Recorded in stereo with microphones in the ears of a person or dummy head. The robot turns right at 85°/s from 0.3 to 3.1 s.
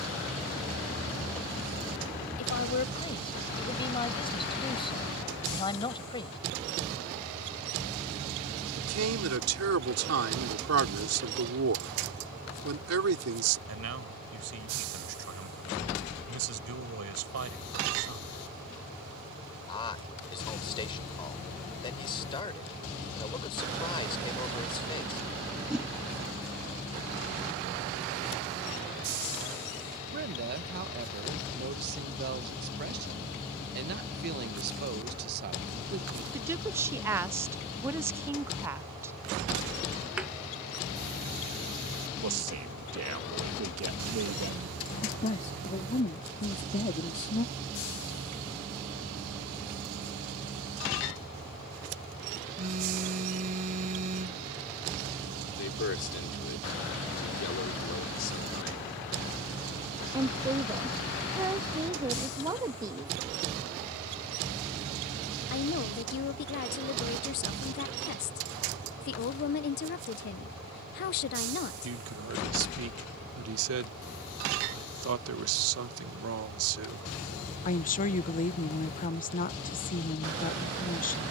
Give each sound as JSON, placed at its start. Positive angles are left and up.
{"t": 2.4, "sound": "a woman speaking", "azimuth_deg": 90}
{"t": 8.8, "sound": "a man speaking", "side_deg": -90}
{"t": 13.7, "sound": "a man speaking", "side_deg": -75}
{"t": 19.7, "sound": "a man speaking", "side_deg": 30}
{"t": 25.7, "sound": "a whoosh", "side_deg": 0}
{"t": 30.1, "sound": "a woman speaking", "side_deg": -55}
{"t": 36.3, "sound": "a woman speaking", "side_deg": -10}
{"t": 40.2, "sound": "a thud", "side_deg": -5}
{"t": 42.2, "sound": "a man speaking", "side_deg": -85}
{"t": 44.9, "sound": "a man speaking", "side_deg": 40}
{"t": 52.6, "sound": "a phone buzzing", "side_deg": -40}
{"t": 55.6, "sound": "a man speaking", "side_deg": 70}
{"t": 60.1, "sound": "a woman speaking", "side_deg": -20}
{"t": 65.5, "sound": "a woman speaking", "side_deg": 55}
{"t": 71.8, "sound": "a man speaking", "side_deg": -75}
{"t": 77.7, "sound": "a woman speaking", "side_deg": 45}